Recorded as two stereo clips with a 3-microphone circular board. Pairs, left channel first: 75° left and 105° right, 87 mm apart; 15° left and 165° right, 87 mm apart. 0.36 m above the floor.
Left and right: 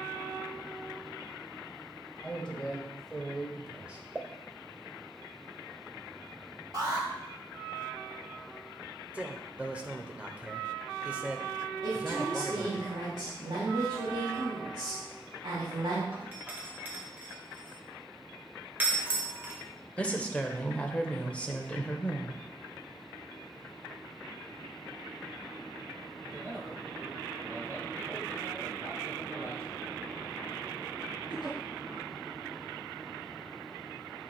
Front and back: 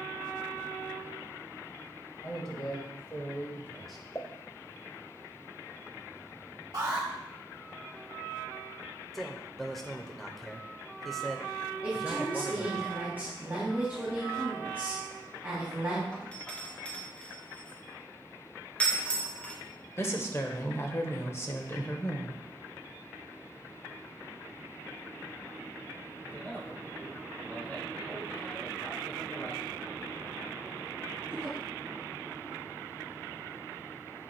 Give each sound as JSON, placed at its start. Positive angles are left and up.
{"t": 2.2, "sound": "a man speaking", "azimuth_deg": -5, "distance_m": 3.0}
{"t": 4.2, "sound": "a pop", "azimuth_deg": -35, "distance_m": 0.8}
{"t": 6.7, "sound": "an alarm", "azimuth_deg": -135, "distance_m": 3.0}
{"t": 9.1, "sound": "a man speaking", "azimuth_deg": -75, "distance_m": 0.8}
{"t": 11.8, "sound": "a woman speaking", "azimuth_deg": -100, "distance_m": 2.5}
{"t": 16.1, "sound": "a doorbell", "azimuth_deg": -55, "distance_m": 1.5}
{"t": 20.0, "sound": "a woman speaking", "azimuth_deg": 10, "distance_m": 1.0}
{"t": 26.2, "sound": "a man speaking", "azimuth_deg": -55, "distance_m": 4.0}
{"t": 31.3, "sound": "a giggle", "azimuth_deg": -125, "distance_m": 3.5}